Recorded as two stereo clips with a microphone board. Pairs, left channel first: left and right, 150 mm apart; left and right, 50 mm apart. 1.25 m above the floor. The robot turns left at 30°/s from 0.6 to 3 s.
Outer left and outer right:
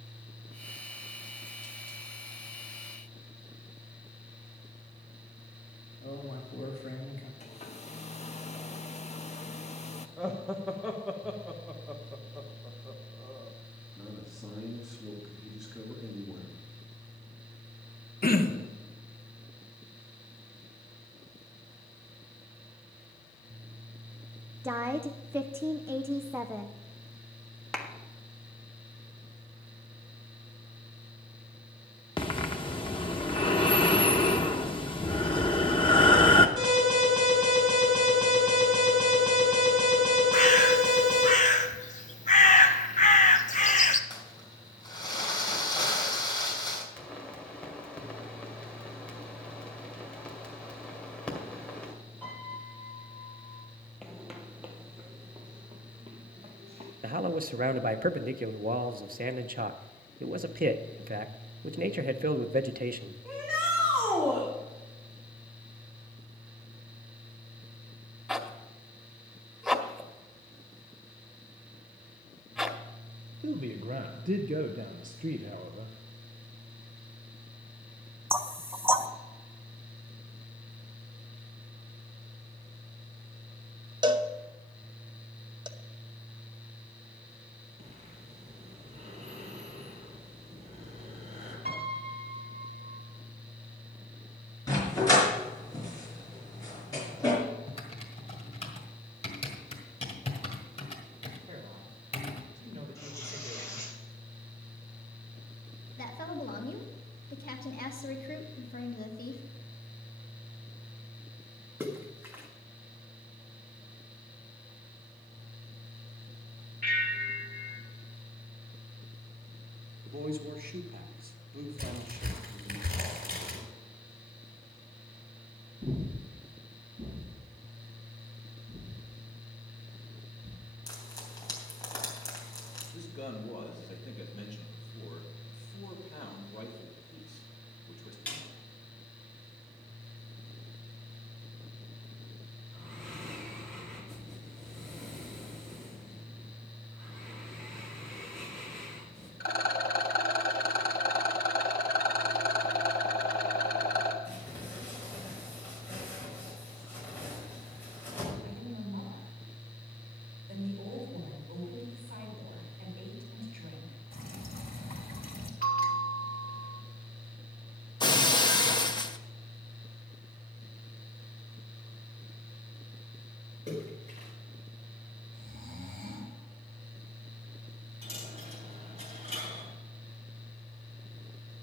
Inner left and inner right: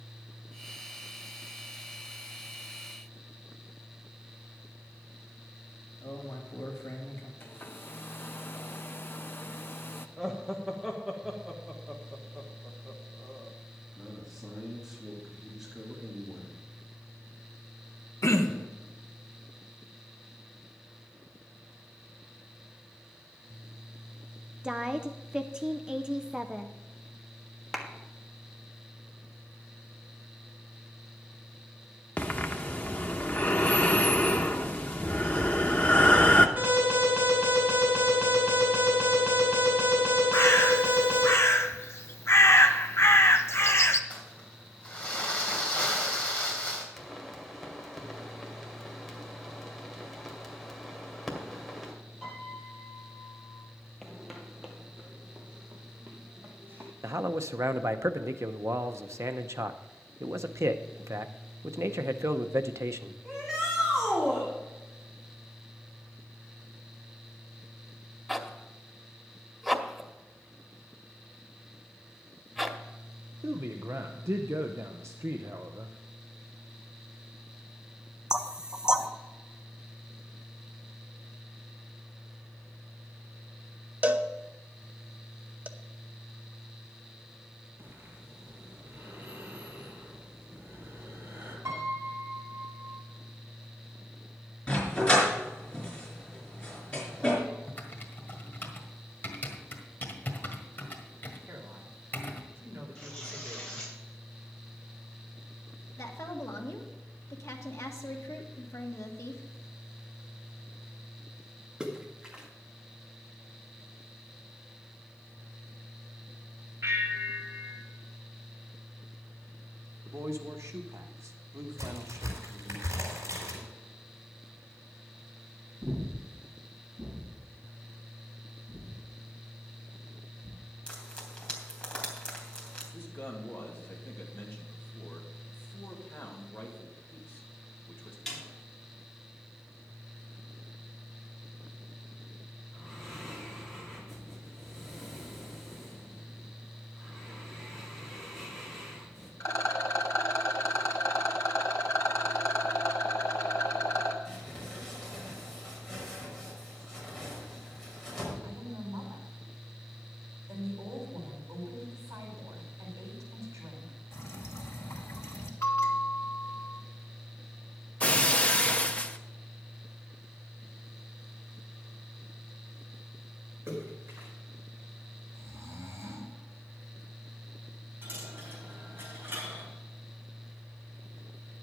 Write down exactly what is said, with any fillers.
Oh, my poor friend. Not a fine smoke could you discover anywhere. Died fifteen eighty-seven. The hollow was surrounded by perpendicular walls of sand and chalk. It was a pit, in fact, which nature had filled with vegetation. No! Sylvia Grant did go down the street, however. The captain asked the recruit, referring to the thief. The boys wore shoe packs, blue flannel shirts. This gun was, as I think I've mentioned before, four pound rifle piece, which was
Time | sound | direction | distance
6.0 | a man speaking | 75° left (ahead or behind) | 2.5 m
7.4 | a hair dryer | 45° left (ahead or behind) | 0.6 m
10.2 | laughter | 5° right (ahead or behind) | 1.2 m
13.9 | a man speaking | 5° right (ahead or behind) | 1.9 m
18.2 | throat clearing | 75° left (ahead or behind) | 0.9 m
24.6 | a woman speaking | 15° right (ahead or behind) | 0.6 m
27.7 | a clap | 5° left (ahead or behind) | 1.4 m
32.2 | breathing | 35° left (ahead or behind) | 0.9 m
36.6 | an alarm | 30° right (ahead or behind) | 5.5 m
40.3 | a bird | 55° left (ahead or behind) | 0.8 m
44.1 | crumpling | 30° left (ahead or behind) | 3 m
47.0 | a pop | 5° left (ahead or behind) | 2.5 m
52.2 | a piano | 10° left (ahead or behind) | 6 m
54.0 | footsteps | 5° left (ahead or behind) | 1.5 m
57.0 | a man speaking | 65° right (ahead or behind) | 0.7 m
63.2 | a shout | 5° right (ahead or behind) | 3 m
68.3 | a zipper | centre (ahead or behind) | 1.1 m
73.4 | a man speaking | 60° right (ahead or behind) | 0.7 m
78.3 | knocking | 15° right (ahead or behind) | 0.7 m
84.0 | a cowbell | 30° right (ahead or behind) | 0.7 m
87.8 | breathing | 40° right (ahead or behind) | 5 m
91.7 | a piano | 85° right | 3 m
94.7 | a dog barking | 25° left (ahead or behind) | 5 m
97.7 | typing on a keyboard | 40° left (ahead or behind) | 1.7 m
101.4 | a man speaking | 50° right (ahead or behind) | 2.5 m
103.0 | tearing paper | 20° left (ahead or behind) | 4.5 m
106.0 | a woman speaking | 70° left (ahead or behind) | 1.6 m
111.8 | a splash | 15° right (ahead or behind) | 1.8 m
116.8 | a bell | 65° right (ahead or behind) | 2.0 m
120.0 | a man speaking | 75° right (ahead or behind) | 1.1 m
121.8 | a crack | 80° right | 5 m
125.8 | breathing | 40° right (ahead or behind) | 5.5 m
130.9 | frying | 25° left (ahead or behind) | 3 m
132.9 | a man speaking | 50° left (ahead or behind) | 2.5 m
138.3 | a snare drum | 10° left (ahead or behind) | 3.5 m
142.7 | breathing | 5° left (ahead or behind) | 3.5 m
149.4 | a rattle | 75° left (ahead or behind) | 1.3 m
154.2 | crumpling | 10° left (ahead or behind) | 6 m
158.4 | a woman speaking | 80° right | 5 m
164.1 | dripping | 70° left (ahead or behind) | 2.5 m
165.6 | a bell | 65° left (ahead or behind) | 1.8 m
168.0 | breaking glass | 30° left (ahead or behind) | 0.6 m
173.7 | a splash | 50° right (ahead or behind) | 5 m
175.3 | snoring | 60° right (ahead or behind) | 3.5 m
178.0 | a dropped coin | 40° right (ahead or behind) | 5 m